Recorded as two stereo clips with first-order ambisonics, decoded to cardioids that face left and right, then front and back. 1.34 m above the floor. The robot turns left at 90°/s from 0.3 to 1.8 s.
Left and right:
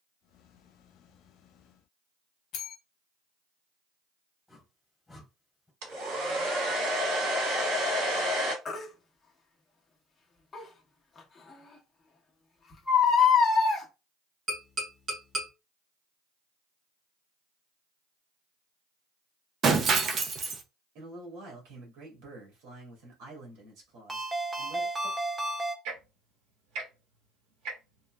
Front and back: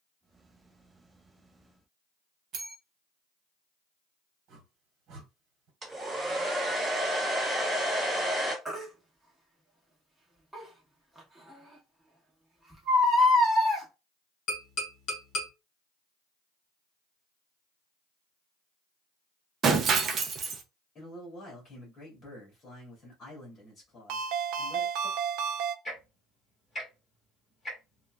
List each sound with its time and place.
2.5 s a bell: 135° left, 0.9 m
4.5 s a whoosh: 175° left, 1.4 m
5.8 s a hair dryer: 105° right, 1.5 m
8.7 s a baby crying: 110° left, 0.8 m
14.5 s tapping: 30° right, 2.0 m
19.6 s breaking glass: 135° right, 0.5 m
20.9 s a man speaking: 65° right, 2 m
24.1 s a ringtone: 170° right, 0.5 m
25.9 s ticking: 70° right, 2.0 m